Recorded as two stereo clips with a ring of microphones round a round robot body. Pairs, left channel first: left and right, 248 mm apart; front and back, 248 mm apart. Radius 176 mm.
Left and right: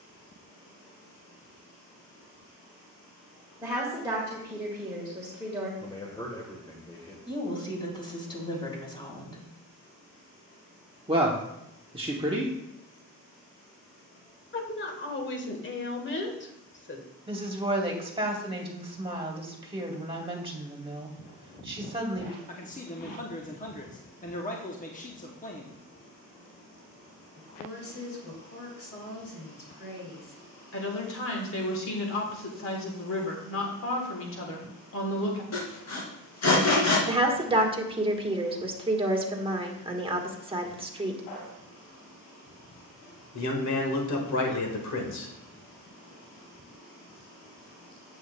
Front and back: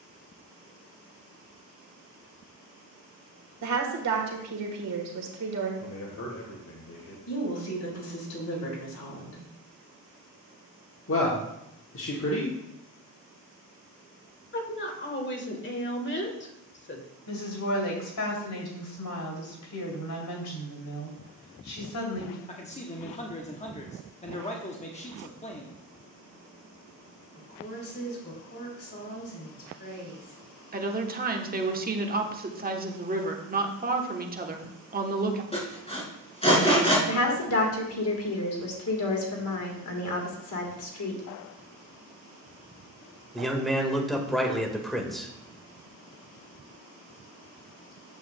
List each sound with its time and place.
3.6 s a woman speaking: 170° right, 1.6 m
5.8 s a man speaking: 15° left, 1.7 m
7.3 s a woman speaking: 15° left, 3.5 m
11.1 s a man speaking: 25° right, 1.1 m
14.5 s a woman speaking: 45° left, 1.8 m
17.3 s a woman speaking: 20° right, 2.5 m
22.5 s a man speaking: 50° left, 1.0 m
27.4 s a woman speaking: 45° left, 4 m
30.7 s a woman speaking: 130° left, 1.3 m
35.5 s sawing: 70° left, 3 m
37.1 s a woman speaking: 25° right, 1.6 m
43.3 s a man speaking: 90° left, 2.0 m